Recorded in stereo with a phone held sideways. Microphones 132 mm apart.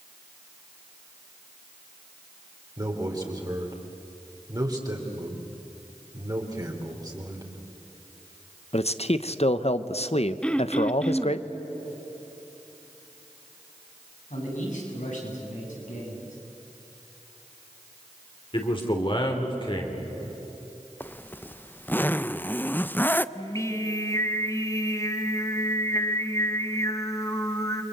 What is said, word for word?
No voice was heard, no step moved, no candle was lighted. But its teeth still held the sleeve, and for all his great... On the east, the Russians made some gains. It was the land of Canaan.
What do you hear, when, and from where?
2.8 s a man speaking: 30° right (ahead or behind), 3.5 m
8.7 s a man speaking: 55° left (ahead or behind), 1.0 m
10.4 s throat clearing: 10° left (ahead or behind), 0.9 m
14.3 s a man speaking: 90° left, 9 m
18.5 s a man speaking: 40° left (ahead or behind), 3 m
21.0 s a zipper: 15° left (ahead or behind), 0.6 m
23.4 s singing: 25° left (ahead or behind), 1.8 m